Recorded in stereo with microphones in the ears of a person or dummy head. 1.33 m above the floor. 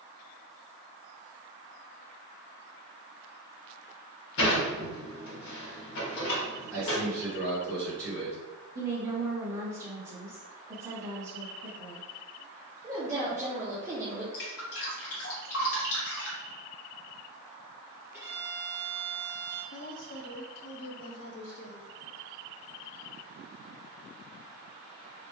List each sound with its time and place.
4.4 s a sliding door: 65° left (ahead or behind), 1.4 m
6.7 s a man speaking: 5° left (ahead or behind), 1.1 m
8.8 s a woman speaking: 20° right (ahead or behind), 1.0 m
12.8 s a woman speaking: 15° right (ahead or behind), 0.5 m
14.3 s dripping: 60° left (ahead or behind), 1.1 m
18.1 s a violin: 10° right (ahead or behind), 1.1 m
19.7 s a woman speaking: 60° left (ahead or behind), 0.6 m